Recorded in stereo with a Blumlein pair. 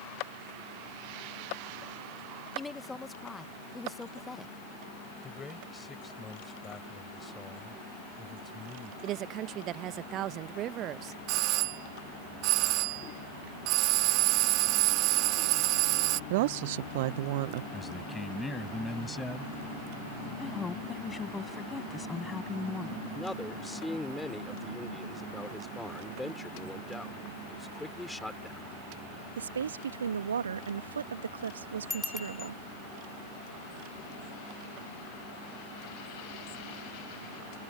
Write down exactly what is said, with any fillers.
He made us almost cry. It was so pathetic. The great Six Months Battle of the Somme, with its meaning. It is a country that has a thousand rivers. It also supplied the want of... As they came near, the men said, I hope that we shall both forget this unhappy morning. Another, seeing many of the Indians about his barn, ventured and went down. He was quickly shot down. The space between the water and the foot of the cliffs was considerable.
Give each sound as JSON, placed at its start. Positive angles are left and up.
{"t": 2.5, "sound": "a woman speaking", "azimuth_deg": 10}
{"t": 5.2, "sound": "a man speaking", "azimuth_deg": 15}
{"t": 9.0, "sound": "a woman speaking", "azimuth_deg": -35}
{"t": 11.3, "sound": "a doorbell", "azimuth_deg": -40}
{"t": 16.3, "sound": "a woman speaking", "azimuth_deg": -50}
{"t": 17.7, "sound": "a man speaking", "azimuth_deg": 5}
{"t": 20.4, "sound": "a woman speaking", "azimuth_deg": 10}
{"t": 23.1, "sound": "a man speaking", "azimuth_deg": 5}
{"t": 29.4, "sound": "a woman speaking", "azimuth_deg": -70}
{"t": 31.9, "sound": "a bicycle bell", "azimuth_deg": 15}